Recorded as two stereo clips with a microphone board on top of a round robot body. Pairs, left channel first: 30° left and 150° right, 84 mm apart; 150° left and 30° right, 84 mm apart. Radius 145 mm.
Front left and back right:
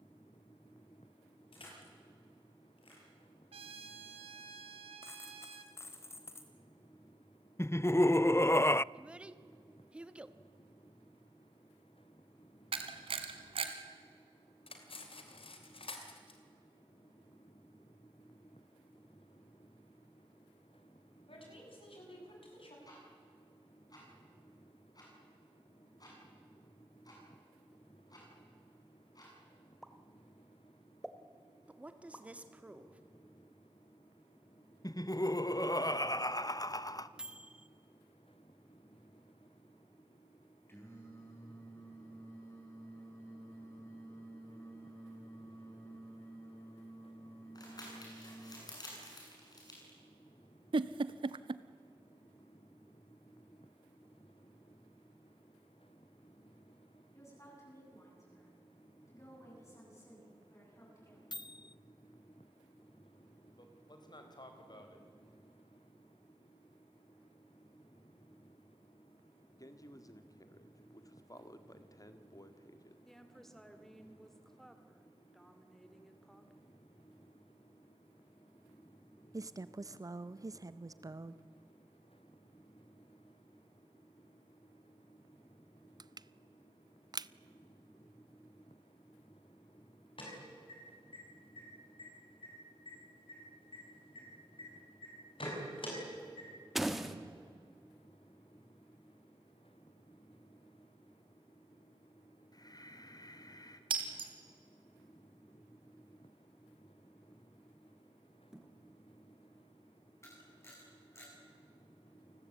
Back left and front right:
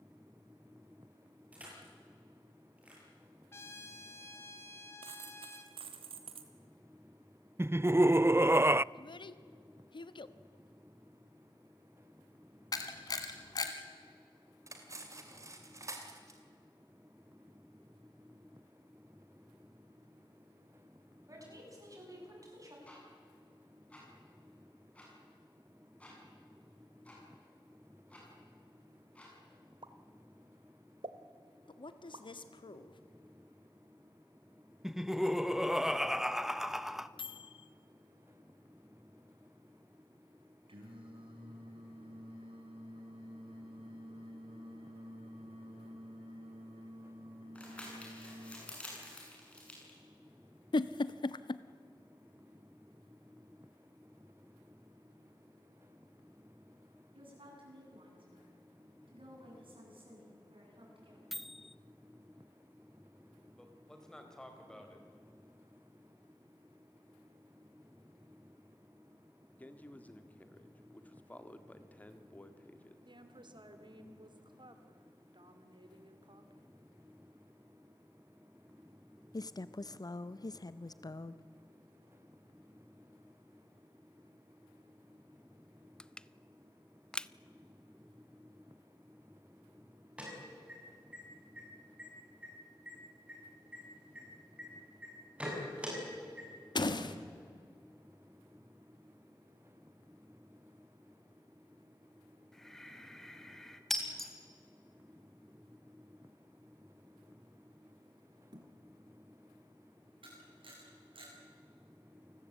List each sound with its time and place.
1.5 s crushing: 45° left, 8 m
3.5 s a trumpet: 150° right, 1.4 m
5.0 s a dropped coin: 30° right, 0.8 m
7.6 s laughter: straight ahead, 0.5 m
8.9 s a child speaking: 135° left, 1.2 m
12.7 s a camera shutter: 165° right, 1.3 m
14.7 s cutlery clinking: 25° left, 2.5 m
21.3 s a woman speaking: 20° left, 6.5 m
22.9 s ticking: 75° left, 7.5 m
29.8 s a pop: 60° right, 1.0 m
31.7 s a woman speaking: 135° left, 2.0 m
34.8 s laughter: 55° left, 1.2 m
37.2 s a microwave: 130° left, 1.0 m
40.7 s singing: 35° right, 5 m
47.5 s crumpling: 75° left, 7 m
50.7 s a giggle: 175° right, 0.6 m
57.1 s a woman speaking: 25° right, 9.5 m
61.3 s a microwave: 60° left, 0.6 m
63.6 s a man speaking: 70° left, 4 m
69.6 s a man speaking: 80° left, 1.8 m
73.0 s a woman speaking: 55° right, 2.5 m
79.3 s a woman speaking: 175° left, 0.9 m
86.0 s crushing: 130° right, 0.6 m
90.2 s an alarm: 45° left, 6.5 m
96.8 s a door slam: 120° left, 1.5 m
102.5 s breathing: 65° left, 1.9 m
103.9 s breaking glass: 125° right, 2 m
108.5 s a thud: 65° right, 2.5 m
110.2 s a camera shutter: 30° right, 8.5 m